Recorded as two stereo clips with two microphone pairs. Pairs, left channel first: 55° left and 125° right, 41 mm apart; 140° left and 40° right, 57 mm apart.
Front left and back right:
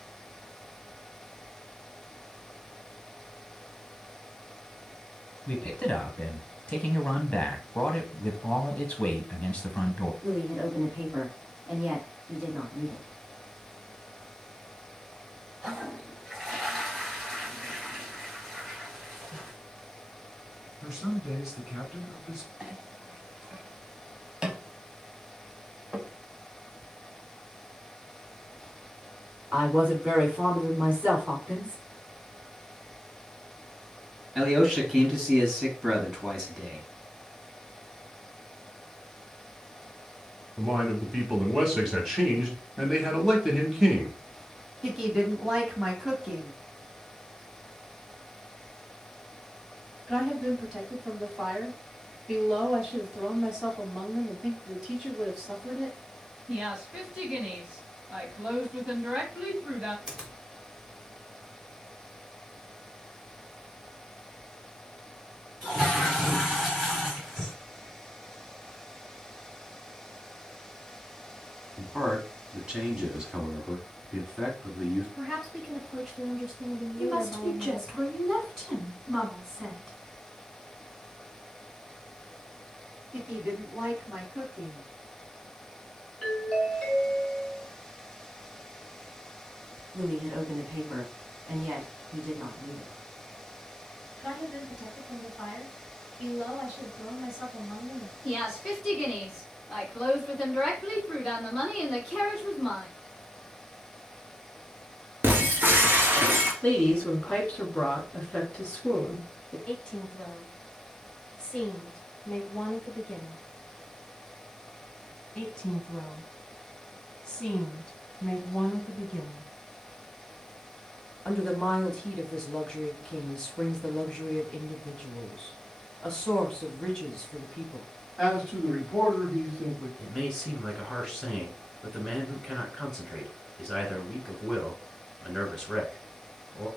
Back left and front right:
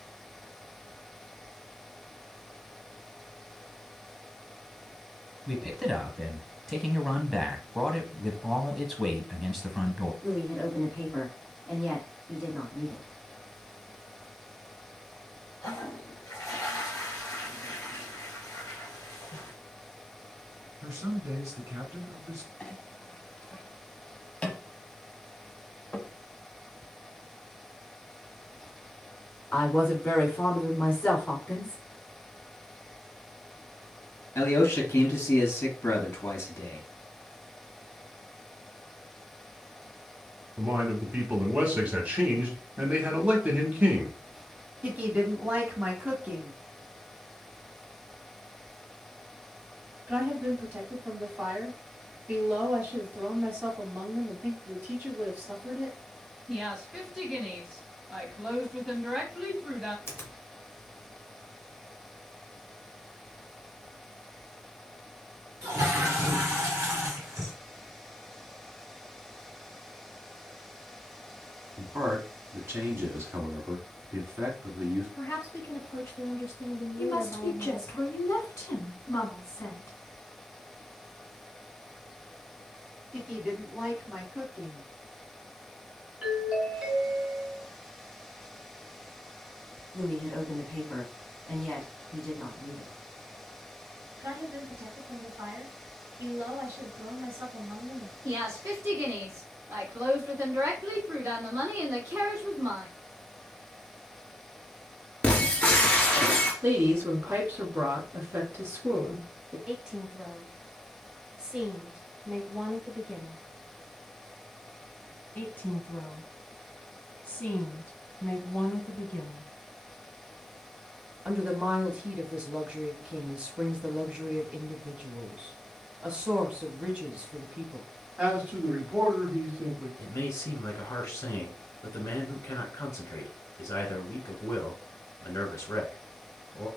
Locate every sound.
5.5 s a man speaking: 50° left, 1.0 m
10.2 s a woman speaking: 110° right, 1.3 m
15.6 s a toilet flushing: 150° left, 2 m
20.8 s a man speaking: 40° right, 3 m
22.6 s a clink: 175° right, 0.7 m
29.5 s a woman speaking: 175° right, 2 m
34.4 s a man speaking: 160° left, 1.8 m
40.6 s a man speaking: 40° right, 1.0 m
44.8 s a woman speaking: 60° right, 1.0 m
50.1 s a woman speaking: 55° right, 1.5 m
56.5 s a woman speaking: 125° right, 1.0 m
60.1 s a finger snap: 165° left, 1.4 m
65.6 s a toilet flushing: 40° right, 2 m
71.8 s a man speaking: 60° right, 1.3 m
75.2 s a woman speaking: 150° left, 2.5 m
77.0 s a woman speaking: 155° left, 2.5 m
83.1 s a woman speaking: 105° right, 1.3 m
86.2 s a doorbell: 5° right, 1.6 m
89.9 s a woman speaking: 145° right, 1.8 m
94.2 s a woman speaking: 40° right, 2.5 m
98.2 s a woman speaking: 40° right, 1.9 m
105.2 s breaking glass: 150° right, 1.1 m
106.6 s a woman speaking: 5° right, 2 m
109.7 s a woman speaking: 15° left, 1.1 m
115.3 s a woman speaking: 110° left, 1.1 m
121.2 s a woman speaking: straight ahead, 1.0 m
128.2 s a man speaking: 45° right, 1.4 m
130.0 s a man speaking: 155° left, 2 m